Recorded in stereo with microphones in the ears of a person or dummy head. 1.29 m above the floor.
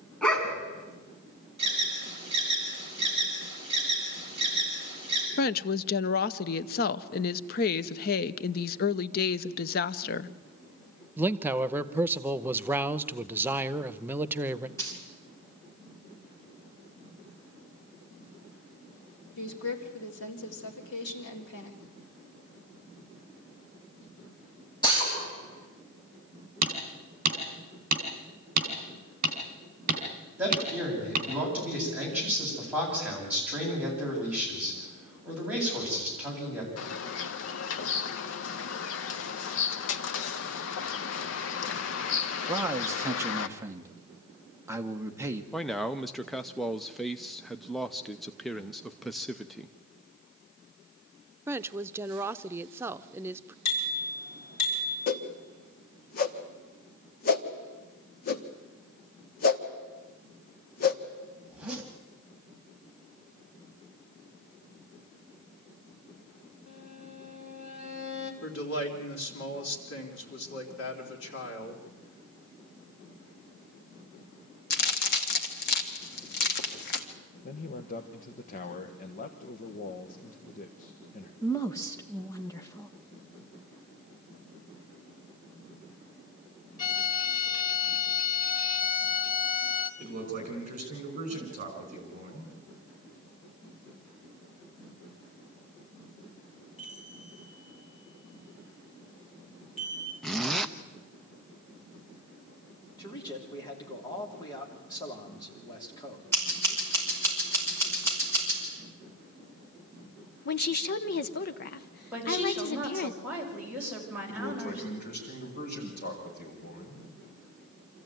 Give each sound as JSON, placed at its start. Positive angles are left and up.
{"t": 0.2, "sound": "a dog barking", "side_deg": 5, "distance_m": 4.5}
{"t": 1.6, "sound": "an alarm", "side_deg": -30, "distance_m": 6.0}
{"t": 5.4, "sound": "a woman speaking", "side_deg": 50, "distance_m": 0.7}
{"t": 11.2, "sound": "a man speaking", "side_deg": -10, "distance_m": 0.7}
{"t": 14.8, "sound": "a dropped coin", "side_deg": 20, "distance_m": 3.5}
{"t": 19.4, "sound": "a woman speaking", "side_deg": 65, "distance_m": 3.5}
{"t": 24.8, "sound": "a drill", "side_deg": 25, "distance_m": 8.0}
{"t": 26.6, "sound": "hammering", "side_deg": -45, "distance_m": 2.5}
{"t": 30.4, "sound": "a man speaking", "side_deg": -5, "distance_m": 8.5}
{"t": 36.8, "sound": "a bird", "side_deg": 80, "distance_m": 0.9}
{"t": 42.5, "sound": "a man speaking", "side_deg": -15, "distance_m": 1.2}
{"t": 45.5, "sound": "a man speaking", "side_deg": 5, "distance_m": 0.6}
{"t": 51.5, "sound": "a woman speaking", "side_deg": -15, "distance_m": 0.6}
{"t": 53.6, "sound": "a bicycle bell", "side_deg": 60, "distance_m": 6.5}
{"t": 55.1, "sound": "a whoosh", "side_deg": 55, "distance_m": 1.4}
{"t": 61.5, "sound": "a zipper", "side_deg": -5, "distance_m": 3.0}
{"t": 66.7, "sound": "a violin", "side_deg": 60, "distance_m": 2.5}
{"t": 68.4, "sound": "a man speaking", "side_deg": 70, "distance_m": 3.5}
{"t": 74.7, "sound": "a crack", "side_deg": 60, "distance_m": 1.7}
{"t": 77.4, "sound": "a man speaking", "side_deg": 45, "distance_m": 1.3}
{"t": 81.4, "sound": "a woman speaking", "side_deg": 20, "distance_m": 1.6}
{"t": 86.8, "sound": "a violin", "side_deg": 25, "distance_m": 1.7}
{"t": 90.0, "sound": "a man speaking", "side_deg": -40, "distance_m": 5.5}
{"t": 96.8, "sound": "a chime", "side_deg": 40, "distance_m": 4.0}
{"t": 100.2, "sound": "a zipper", "side_deg": 5, "distance_m": 0.8}
{"t": 103.0, "sound": "a man speaking", "side_deg": 25, "distance_m": 3.5}
{"t": 106.3, "sound": "scissors", "side_deg": 15, "distance_m": 5.0}
{"t": 110.5, "sound": "a woman speaking", "side_deg": 55, "distance_m": 0.9}
{"t": 112.1, "sound": "a woman speaking", "side_deg": -10, "distance_m": 5.0}
{"t": 114.3, "sound": "a man speaking", "side_deg": 50, "distance_m": 6.0}